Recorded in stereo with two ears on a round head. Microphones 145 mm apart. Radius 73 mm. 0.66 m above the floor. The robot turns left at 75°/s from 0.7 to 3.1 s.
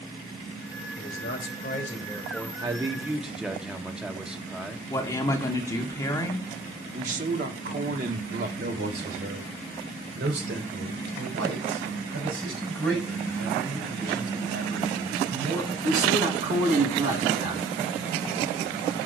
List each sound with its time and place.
1.0 s a man speaking: 110° left, 2 m; by 2.5 s 10° right, 2 m
2.6 s a man speaking: 135° right, 1.1 m; by 4.8 s 175° right, 1.1 m
4.9 s a woman speaking: 20° left (ahead or behind), 1.7 m
6.9 s a man speaking: 55° right (ahead or behind), 1.5 m
8.6 s a man speaking: 70° right (ahead or behind), 3 m
11.2 s a man speaking: 75° right (ahead or behind), 5.5 m
15.8 s a man speaking: 55° right (ahead or behind), 4 m